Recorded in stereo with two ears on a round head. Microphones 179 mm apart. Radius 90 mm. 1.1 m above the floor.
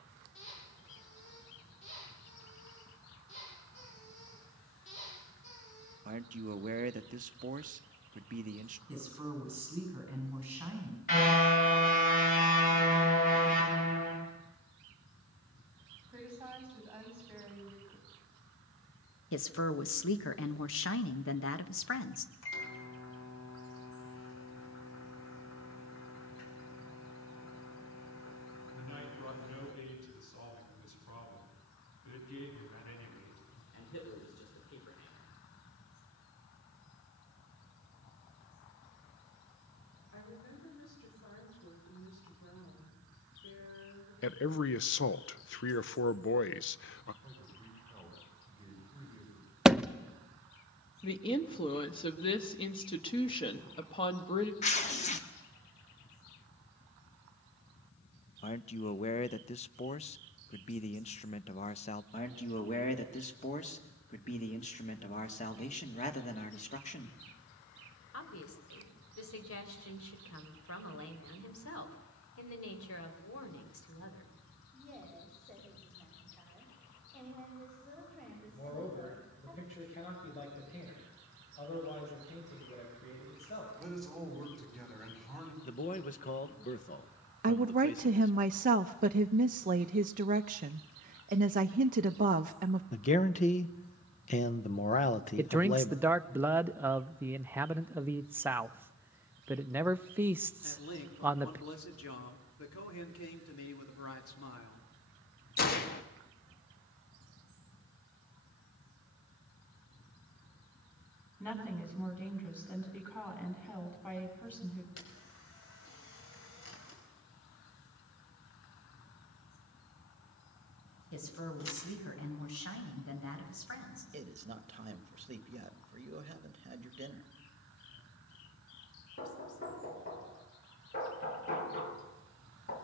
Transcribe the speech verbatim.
Aren't you aware that this force could be the instrument? His fur was sleeker and more shiny. Criticized with unsparing rigor. His fur was sleeker and more shining than that of his friends. The knight brought no aid to the solving of this problem, but it gave him, at any rate. And Hitler was just a paper hanger. I remember Mister Farnsworth and Mister Brown. There... At every assault, three or four boys... The influence of this institution upon British... Aren't you aware that this force could be the instrument of our sal... Aren't you aware that this force could be the instrument of our salvation rather than our destruction? Obviously, the suggestion should come from a layman himself, in the nature of warnings to others. Yes, said Missus McIntyre, and Missus Littletrand is... Moreover, the picture cannot be like the painter. Otherwise, the painting would have created itself. Let us all work together and harness... The boy was called Berthold. I would write to him myself, but have mislaid his direction, and as I hinted above, am a... The guarantee and the morality It drinks labor. the dark blood of the inhabitant of the South, but it never feasts At length, on the... One blessed job, the Kohen came to me with a bright smile. Nothing is more dangerous than to be caught and held by a person who... His fur was sleeker and more shining than that of his friends. It is not time for sleep yet, for you haven't had your dinner.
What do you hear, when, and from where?
0.3 s a squeak: 35° left (ahead or behind), 9.5 m
6.0 s a man speaking: 40° right (ahead or behind), 0.7 m
8.9 s a woman speaking: 10° right (ahead or behind), 8 m
11.1 s a car horn: 40° left (ahead or behind), 9.5 m
16.1 s a woman speaking: 10° right (ahead or behind), 8.5 m
19.3 s a woman speaking: 70° left (ahead or behind), 1.4 m
22.4 s a microwave: 70° left (ahead or behind), 4 m
28.7 s a man speaking: 90° left, 7.5 m
33.7 s a man speaking: 70° left (ahead or behind), 5 m
40.1 s a woman speaking: 70° left (ahead or behind), 5 m
44.2 s a man speaking: 60° left (ahead or behind), 0.7 m
47.2 s a man speaking: 25° left (ahead or behind), 8 m
49.6 s a thud: 5° right (ahead or behind), 0.6 m
51.0 s a woman speaking: 25° left (ahead or behind), 1.8 m
54.6 s tearing paper: 35° left (ahead or behind), 1.6 m
58.4 s a man speaking: 30° left (ahead or behind), 0.6 m
62.1 s a man speaking: 35° left (ahead or behind), 2.5 m
68.1 s a woman speaking: 75° left (ahead or behind), 4 m
74.7 s a woman speaking: 5° left (ahead or behind), 6.5 m
78.5 s a man speaking: 35° left (ahead or behind), 5.5 m
83.8 s a man speaking: centre (ahead or behind), 8 m
85.6 s a man speaking: 40° left (ahead or behind), 1.3 m
87.4 s a woman speaking: 40° right (ahead or behind), 0.6 m
92.9 s a man speaking: 35° left (ahead or behind), 0.9 m
95.4 s a man speaking: 10° right (ahead or behind), 0.6 m
100.6 s a man speaking: 75° left (ahead or behind), 3.5 m
105.6 s a gunshot: 50° left (ahead or behind), 1.8 m
111.4 s a woman speaking: 10° left (ahead or behind), 7 m
115.0 s a camera shutter: 65° left (ahead or behind), 5.5 m
121.1 s a woman speaking: 70° left (ahead or behind), 5.5 m
124.1 s a man speaking: 35° right (ahead or behind), 1.7 m
129.2 s knocking: 40° left (ahead or behind), 4 m